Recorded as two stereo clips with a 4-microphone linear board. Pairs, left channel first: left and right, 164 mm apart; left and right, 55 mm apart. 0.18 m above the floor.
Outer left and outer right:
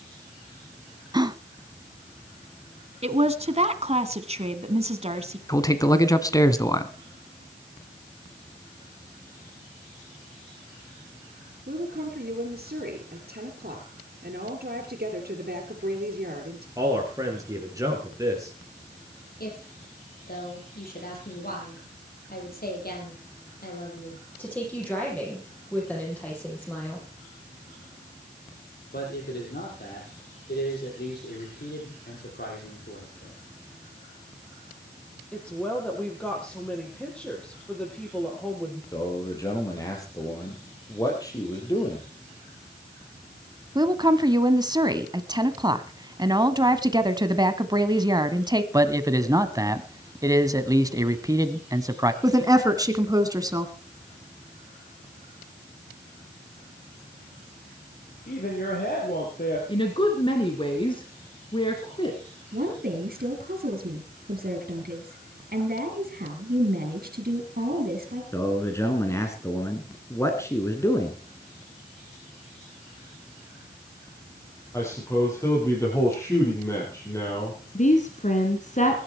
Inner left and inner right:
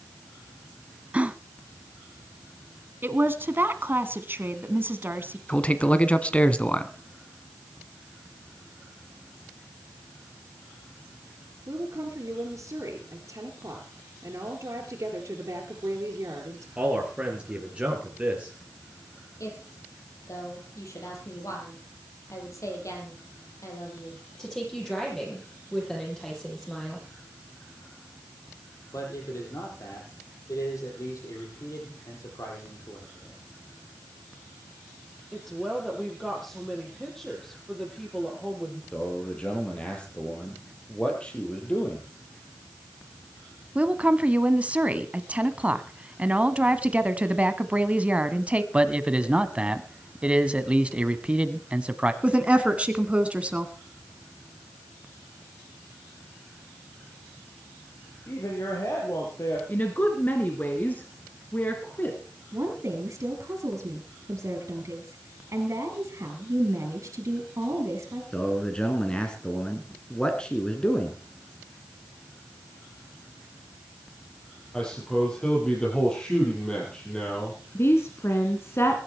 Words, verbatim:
It was to that classic trade that Missus Darcy... Go take the luggage upstairs a while. We will come for you in the Surrey at ten o'clock, and all drive together to the back of Whaley's yard. All our friends gave a jump at this. If, though, you should ask me why, I would say again, I love you. To take you driving, with an enticing smile. But if it is not that, it is at least a repeated and surprising fortune. It's well that we've got so many pictures, for the people at home would... So the gentleman asked the woman what she was doing. We will come for you in the Surrey at ten o'clock, and all drive together to the back of Braley's yard and take... But if it is not that, it is at least a repeated and surprising... With an effort, she composed herself. Even your head won't fit. In a good many ways, we're quits. One thing still puzzles me, observed Winters, and that is how you managed to do all this by... So the gentleman asked the woman what she was doing. I suppose he'll be the whole shooting match now. These friends sat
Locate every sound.
1.1 s a gasp: 25° right (ahead or behind), 0.6 m
3.0 s a woman speaking: 40° right (ahead or behind), 1.4 m
5.5 s a man speaking: 20° left (ahead or behind), 1.3 m
11.7 s a woman speaking: 70° right (ahead or behind), 3.5 m
16.8 s a man speaking: 20° right (ahead or behind), 3.5 m
19.4 s a woman speaking: 70° left (ahead or behind), 6.5 m
24.4 s a woman speaking: 10° left (ahead or behind), 8 m
28.9 s a man speaking: 80° left, 8 m
35.3 s a woman speaking: 5° left (ahead or behind), 6 m
38.9 s a man speaking: 20° left (ahead or behind), 4.5 m
43.8 s a woman speaking: 25° right (ahead or behind), 1.1 m
48.7 s a man speaking: 20° right (ahead or behind), 1.1 m
52.2 s a woman speaking: 20° right (ahead or behind), 2 m
58.3 s a man speaking: 65° left (ahead or behind), 4 m
59.7 s a woman speaking: 30° left (ahead or behind), 2.5 m
62.5 s a woman speaking: 65° right (ahead or behind), 4 m
68.3 s a man speaking: 15° left (ahead or behind), 2 m
74.7 s a man speaking: 15° left (ahead or behind), 5.5 m
77.8 s a woman speaking: 50° left (ahead or behind), 1.9 m